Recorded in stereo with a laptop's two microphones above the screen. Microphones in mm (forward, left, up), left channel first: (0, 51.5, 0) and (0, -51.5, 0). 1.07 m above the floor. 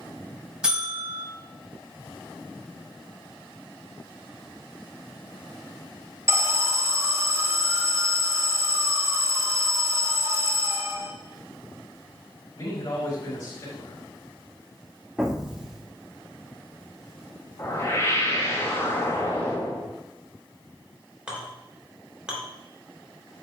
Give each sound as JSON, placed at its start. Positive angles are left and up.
{"t": 0.6, "sound": "a buzzer", "side_deg": -10, "distance_m": 4.0}
{"t": 6.3, "sound": "an alarm", "side_deg": -30, "distance_m": 0.7}
{"t": 12.6, "sound": "a man speaking", "side_deg": 55, "distance_m": 4.0}
{"t": 15.2, "sound": "an explosion", "side_deg": -5, "distance_m": 1.8}
{"t": 17.6, "sound": "a whoosh", "side_deg": 35, "distance_m": 2.5}
{"t": 21.3, "sound": "a clink", "side_deg": -10, "distance_m": 3.5}